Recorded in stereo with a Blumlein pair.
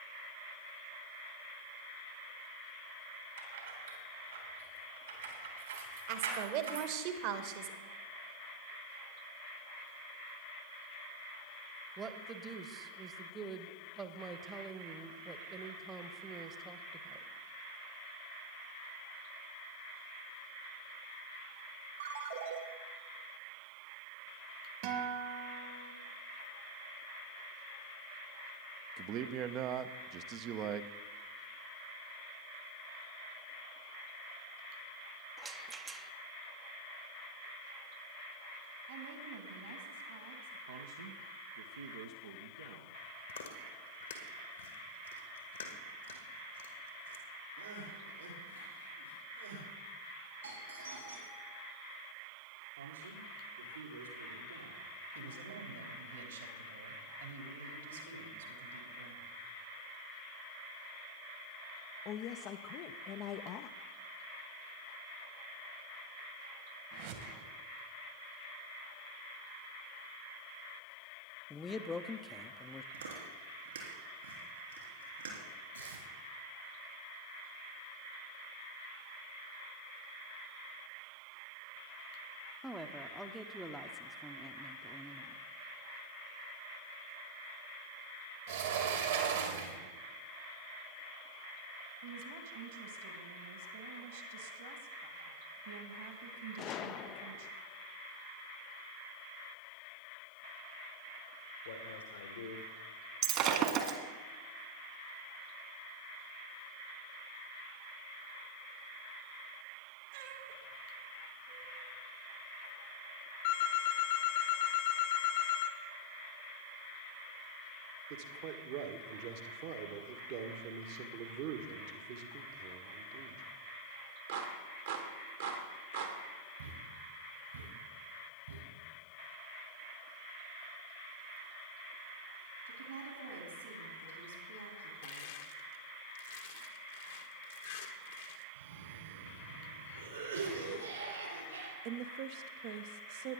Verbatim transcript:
Ask for Whitmore shoe polishes. What the deuce was the good of my telling you what any tomfools talked about? To believe me or not, just as you like. I'm making one of the nicest flags. Honestly, the three of those pull me down. Honestly, the three of those pull me down. It was eleven that when he had shut the door, and he relieved his feelings with a deep groan. Oh yes, I could, and I ought. When we had broken camp and were... However, I'll get you a license from Aunt Maple in a minute. He is much interested in and is very much distressed by the unhappy condition of the country. What must I do? It's quite right and justifiable if done from a simple aversion to physical pain and danger. The commander had seen that he was preoccupied. In the first place, so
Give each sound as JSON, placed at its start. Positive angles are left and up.
{"t": 3.4, "sound": "keys jangling", "azimuth_deg": -65, "distance_m": 3.0}
{"t": 6.1, "sound": "a woman speaking", "azimuth_deg": -45, "distance_m": 1.5}
{"t": 12.0, "sound": "a woman speaking", "azimuth_deg": -20, "distance_m": 1.2}
{"t": 22.0, "sound": "a ringtone", "azimuth_deg": -60, "distance_m": 1.8}
{"t": 24.8, "sound": "a guitar", "azimuth_deg": -50, "distance_m": 1.8}
{"t": 29.0, "sound": "a man speaking", "azimuth_deg": -35, "distance_m": 0.7}
{"t": 35.4, "sound": "a rattle", "azimuth_deg": -20, "distance_m": 0.8}
{"t": 38.9, "sound": "a woman speaking", "azimuth_deg": -60, "distance_m": 2.5}
{"t": 40.7, "sound": "a man speaking", "azimuth_deg": -65, "distance_m": 0.9}
{"t": 43.3, "sound": "chewing", "azimuth_deg": 70, "distance_m": 1.7}
{"t": 47.6, "sound": "crying", "azimuth_deg": -65, "distance_m": 4.0}
{"t": 50.4, "sound": "a doorbell", "azimuth_deg": -70, "distance_m": 4.5}
{"t": 52.8, "sound": "a man speaking", "azimuth_deg": -70, "distance_m": 4.5}
{"t": 55.1, "sound": "a man speaking", "azimuth_deg": -65, "distance_m": 3.0}
{"t": 62.0, "sound": "a woman speaking", "azimuth_deg": 35, "distance_m": 0.6}
{"t": 66.9, "sound": "a whoosh", "azimuth_deg": -50, "distance_m": 1.8}
{"t": 71.5, "sound": "a man speaking", "azimuth_deg": 15, "distance_m": 0.7}
{"t": 72.9, "sound": "chewing", "azimuth_deg": -65, "distance_m": 3.5}
{"t": 75.7, "sound": "tearing paper", "azimuth_deg": -70, "distance_m": 4.5}
{"t": 82.6, "sound": "a woman speaking", "azimuth_deg": -5, "distance_m": 0.8}
{"t": 88.5, "sound": "a sliding door", "azimuth_deg": -60, "distance_m": 2.0}
{"t": 92.0, "sound": "a woman speaking", "azimuth_deg": -55, "distance_m": 2.0}
{"t": 96.6, "sound": "a gunshot", "azimuth_deg": 35, "distance_m": 0.6}
{"t": 101.7, "sound": "a man speaking", "azimuth_deg": 70, "distance_m": 1.6}
{"t": 103.2, "sound": "breaking glass", "azimuth_deg": -40, "distance_m": 1.8}
{"t": 110.1, "sound": "a cat meowing", "azimuth_deg": -60, "distance_m": 2.0}
{"t": 113.4, "sound": "a phone ringing", "azimuth_deg": 55, "distance_m": 1.4}
{"t": 118.1, "sound": "a man speaking", "azimuth_deg": -50, "distance_m": 1.4}
{"t": 124.3, "sound": "a clap", "azimuth_deg": -60, "distance_m": 1.8}
{"t": 126.6, "sound": "a thud", "azimuth_deg": -70, "distance_m": 3.5}
{"t": 132.7, "sound": "a woman speaking", "azimuth_deg": -70, "distance_m": 3.5}
{"t": 135.0, "sound": "crushing", "azimuth_deg": 60, "distance_m": 1.3}
{"t": 138.6, "sound": "a cough", "azimuth_deg": -70, "distance_m": 4.0}
{"t": 141.8, "sound": "a woman speaking", "azimuth_deg": -50, "distance_m": 0.9}